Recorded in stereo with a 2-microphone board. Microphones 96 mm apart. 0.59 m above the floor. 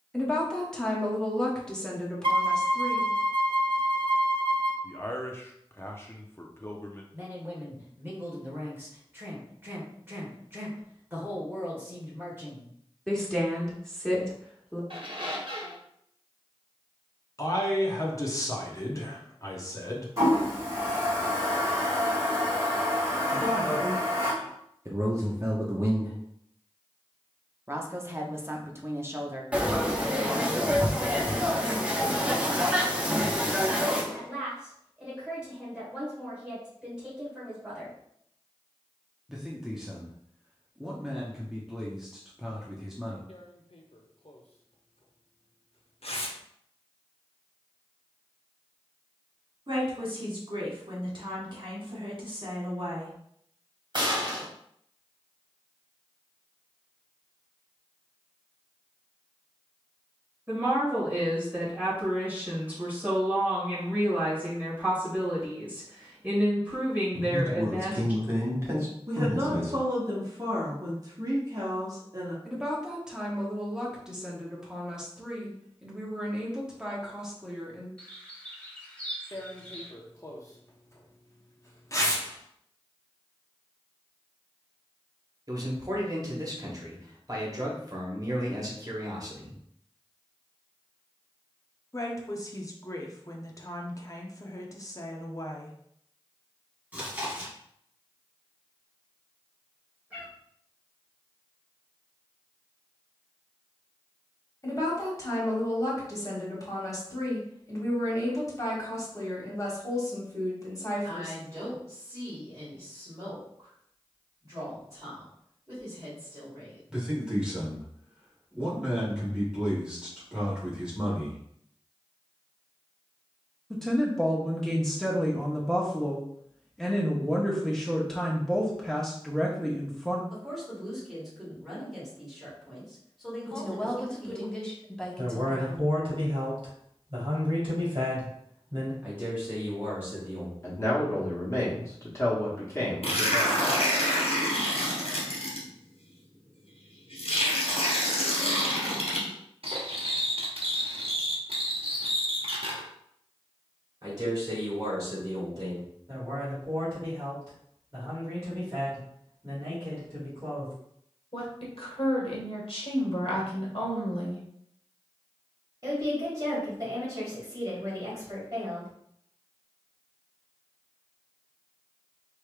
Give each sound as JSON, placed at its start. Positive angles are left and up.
{"t": 0.1, "sound": "a woman speaking", "side_deg": 10, "distance_m": 0.9}
{"t": 2.2, "sound": "a violin", "side_deg": -55, "distance_m": 0.6}
{"t": 4.8, "sound": "a man speaking", "side_deg": 25, "distance_m": 0.6}
{"t": 7.1, "sound": "a man speaking", "side_deg": -20, "distance_m": 1.9}
{"t": 13.1, "sound": "a woman speaking", "side_deg": 5, "distance_m": 1.2}
{"t": 14.9, "sound": "a squeak", "side_deg": -55, "distance_m": 1.1}
{"t": 17.4, "sound": "a man speaking", "side_deg": 35, "distance_m": 1.0}
{"t": 20.2, "sound": "a toilet flushing", "side_deg": -35, "distance_m": 2.5}
{"t": 23.3, "sound": "a man speaking", "side_deg": 10, "distance_m": 1.6}
{"t": 24.9, "sound": "a man speaking", "side_deg": -30, "distance_m": 0.6}
{"t": 27.7, "sound": "a woman speaking", "side_deg": -25, "distance_m": 0.7}
{"t": 29.5, "sound": "frying", "side_deg": -10, "distance_m": 0.8}
{"t": 34.1, "sound": "a woman speaking", "side_deg": -10, "distance_m": 1.9}
{"t": 39.3, "sound": "a man speaking", "side_deg": -5, "distance_m": 0.7}
{"t": 43.3, "sound": "tearing paper", "side_deg": 80, "distance_m": 0.7}
{"t": 49.7, "sound": "a woman speaking", "side_deg": -50, "distance_m": 1.7}
{"t": 53.9, "sound": "a gunshot", "side_deg": -45, "distance_m": 1.6}
{"t": 60.5, "sound": "a woman speaking", "side_deg": -15, "distance_m": 2.5}
{"t": 67.1, "sound": "a man speaking", "side_deg": -25, "distance_m": 1.3}
{"t": 69.1, "sound": "a woman speaking", "side_deg": -35, "distance_m": 1.3}
{"t": 72.5, "sound": "a woman speaking", "side_deg": -5, "distance_m": 1.2}
{"t": 78.0, "sound": "a bird", "side_deg": 10, "distance_m": 1.1}
{"t": 79.3, "sound": "tearing paper", "side_deg": 30, "distance_m": 0.8}
{"t": 85.5, "sound": "a man speaking", "side_deg": -35, "distance_m": 1.3}
{"t": 91.9, "sound": "a woman speaking", "side_deg": 35, "distance_m": 0.8}
{"t": 96.9, "sound": "chewing", "side_deg": -20, "distance_m": 1.9}
{"t": 100.1, "sound": "a cat meowing", "side_deg": -15, "distance_m": 2.5}
{"t": 104.6, "sound": "a woman speaking", "side_deg": 35, "distance_m": 1.4}
{"t": 111.0, "sound": "a woman speaking", "side_deg": -35, "distance_m": 2.5}
{"t": 116.9, "sound": "a man speaking", "side_deg": -10, "distance_m": 2.0}
{"t": 123.7, "sound": "a woman speaking", "side_deg": 5, "distance_m": 1.0}
{"t": 130.3, "sound": "a woman speaking", "side_deg": 0, "distance_m": 2.5}
{"t": 133.5, "sound": "a woman speaking", "side_deg": 10, "distance_m": 1.0}
{"t": 135.2, "sound": "a man speaking", "side_deg": -50, "distance_m": 2.5}
{"t": 139.0, "sound": "a man speaking", "side_deg": -20, "distance_m": 1.3}
{"t": 140.6, "sound": "a man speaking", "side_deg": 30, "distance_m": 1.1}
{"t": 143.0, "sound": "tearing paper", "side_deg": 80, "distance_m": 1.9}
{"t": 149.6, "sound": "cutlery clinking", "side_deg": -65, "distance_m": 0.9}
{"t": 154.0, "sound": "a man speaking", "side_deg": -40, "distance_m": 2.5}
{"t": 156.1, "sound": "a man speaking", "side_deg": -30, "distance_m": 2.5}
{"t": 161.3, "sound": "a woman speaking", "side_deg": 70, "distance_m": 1.6}
{"t": 165.8, "sound": "a woman speaking", "side_deg": -35, "distance_m": 2.5}